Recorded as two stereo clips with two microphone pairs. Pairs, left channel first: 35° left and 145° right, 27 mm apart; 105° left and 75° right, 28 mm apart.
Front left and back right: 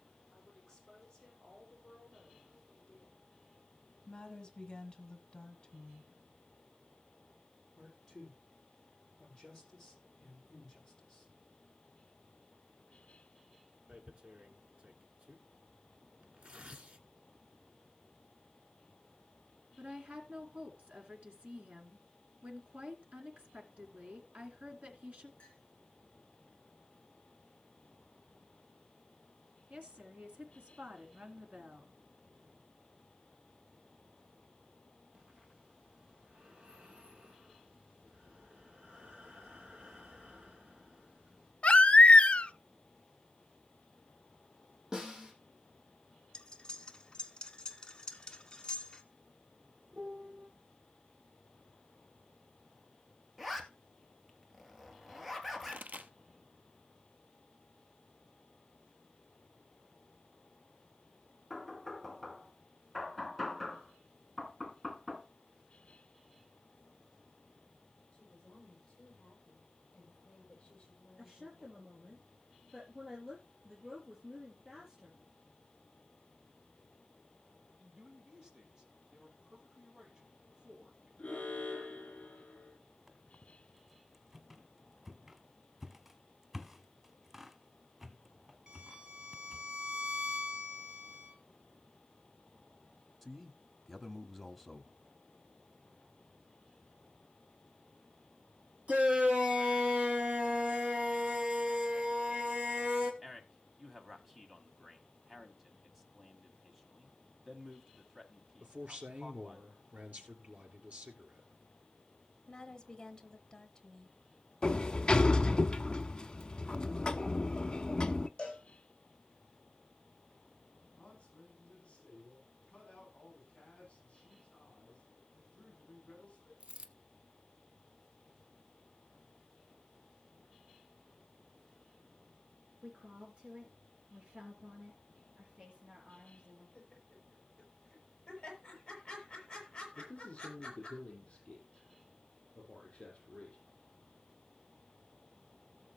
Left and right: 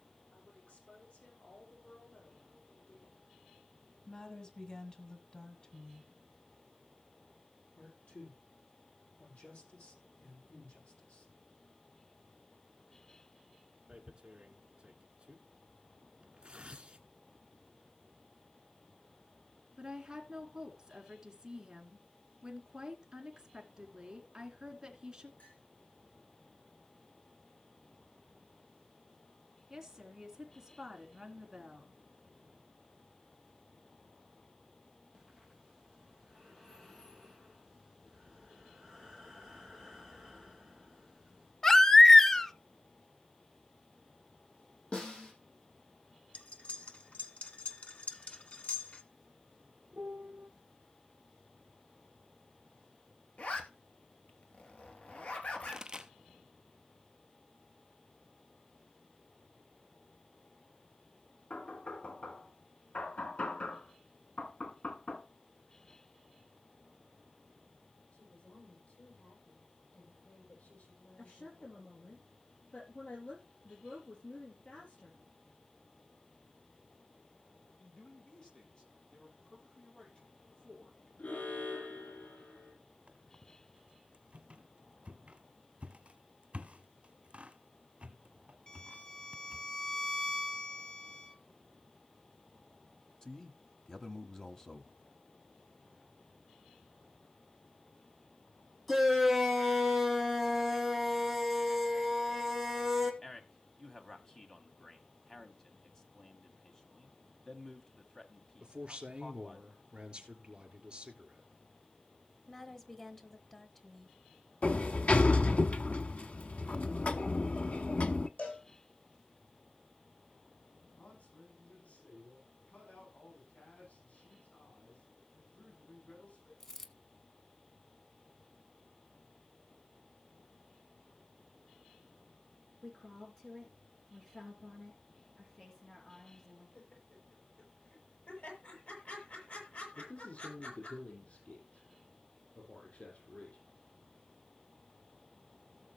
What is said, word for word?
I would expose him, all the world over. Matters began to look dark to me. Part two, of justice and injustice. Paper-tearing, take two. But I had no hopes ever to see him, when quite unexpectedly I heard that he should... Yes, sir, he has hit the spot and rung the bell. Shook him a moment, but when I looked, the grove was moving faster. Doing these things, they were perfectly right before. See, the other moves also. Moved to the threatened piece. Before saying more, Ransford lighted a cigarette. Matters began to look dark to me. Hot springs into the stable, cut out all the calves and sheep's eyes, and threw to be Gretel's face. We crawled to it, we fell upon it, our face in our arms, and looked at it. But this is only the Billings gate of our exasperation.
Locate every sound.
0.3 s a woman speaking: 105° left, 9.5 m
4.1 s a woman speaking: 55° left, 1.4 m
7.8 s a man speaking: 115° left, 7.5 m
13.9 s tearing paper: 130° right, 1.8 m
19.8 s a woman speaking: 140° right, 2.5 m
25.4 s a clink: 95° left, 9.5 m
29.7 s a woman speaking: 155° right, 2.5 m
35.1 s breathing: 175° left, 3 m
41.6 s a baby crying: 30° left, 0.6 m
44.9 s a snare drum: 150° left, 4 m
46.3 s cutlery clinking: 90° left, 1.2 m
49.9 s a piano: 120° right, 1.8 m
53.4 s a zipper: 135° left, 2 m
55.6 s a pop: 140° right, 0.8 m
61.5 s knocking: 125° left, 1.4 m
68.1 s a woman speaking: 95° left, 8 m
71.2 s a woman speaking: 135° left, 3.5 m
77.8 s a man speaking: 155° left, 5 m
81.2 s an alarm: 80° left, 8.5 m
83.1 s a squeak: 75° right, 1.1 m
88.7 s a violin: 155° left, 1.5 m
93.2 s a man speaking: 120° left, 1.0 m
98.9 s a shout: 165° right, 3 m
103.2 s a man speaking: 150° left, 1.5 m
108.6 s a man speaking: 135° right, 3.5 m
112.5 s a woman speaking: 45° left, 1.1 m
114.6 s a sliding door: 85° left, 0.7 m
118.4 s a cowbell: 90° left, 6 m
121.0 s a man speaking: 80° left, 9 m
126.6 s a dropped coin: straight behind, 0.9 m
132.8 s a woman speaking: 175° left, 4.5 m
136.8 s laughter: 95° left, 6 m
140.0 s a man speaking: 75° left, 6 m